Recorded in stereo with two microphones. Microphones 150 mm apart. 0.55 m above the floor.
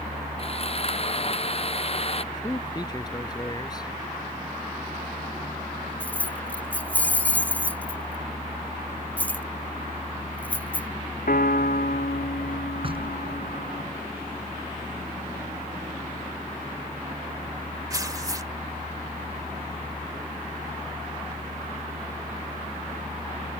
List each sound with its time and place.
0.4 s sawing: 40° left (ahead or behind)
2.3 s a man speaking: 25° left (ahead or behind)
6.0 s keys jangling: 10° left (ahead or behind)
11.3 s a piano: 75° left (ahead or behind)
12.8 s knocking: 35° right (ahead or behind)
17.9 s tearing paper: 25° right (ahead or behind)